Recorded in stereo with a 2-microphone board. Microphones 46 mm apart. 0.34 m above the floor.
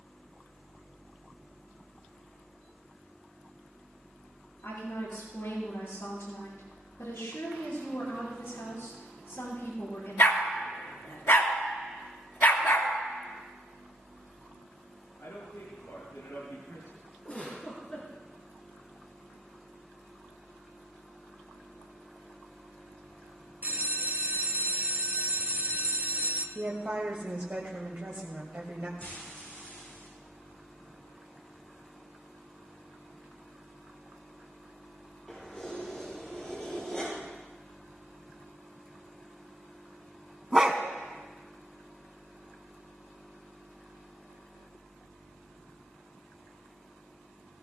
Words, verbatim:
I cannot explain what I saw tonight, but as surely as you were out of this house, some people were in it. I don't think it, Clark. Did it all be Christmas? He had fires in his bedroom and dressing room every night.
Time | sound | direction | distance
4.6 | a woman speaking | 65° left (ahead or behind) | 7 m
10.2 | a dog barking | 50° left (ahead or behind) | 1.9 m
15.2 | a man speaking | 70° left (ahead or behind) | 5 m
17.2 | a giggle | 30° left (ahead or behind) | 4 m
23.6 | a bell | 45° right (ahead or behind) | 0.9 m
26.6 | a woman speaking | 45° right (ahead or behind) | 1.4 m
29.0 | frying | 40° left (ahead or behind) | 6.5 m
35.3 | keys jangling | 15° left (ahead or behind) | 5.5 m
40.5 | a dog barking | 15° right (ahead or behind) | 1.1 m